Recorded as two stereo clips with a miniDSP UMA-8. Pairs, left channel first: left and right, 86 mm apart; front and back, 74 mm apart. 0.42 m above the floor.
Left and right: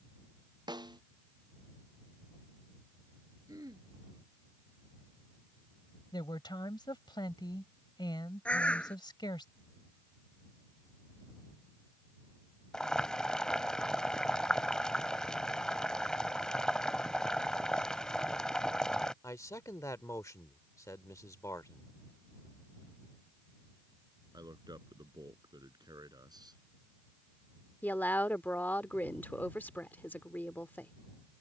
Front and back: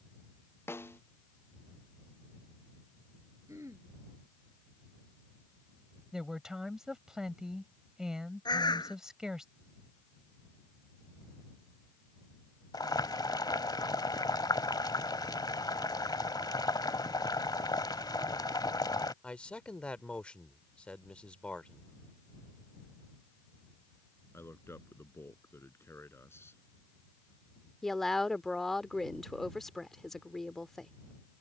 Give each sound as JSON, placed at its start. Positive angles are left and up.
{"t": 0.7, "sound": "a snare drum", "azimuth_deg": -60}
{"t": 3.5, "sound": "throat clearing", "azimuth_deg": -135}
{"t": 6.1, "sound": "a woman speaking", "azimuth_deg": 100}
{"t": 8.4, "sound": "a bird", "azimuth_deg": 15}
{"t": 12.7, "sound": "boiling", "azimuth_deg": 10}
{"t": 19.2, "sound": "a man speaking", "azimuth_deg": 70}
{"t": 24.3, "sound": "a man speaking", "azimuth_deg": -55}
{"t": 27.8, "sound": "a woman speaking", "azimuth_deg": 80}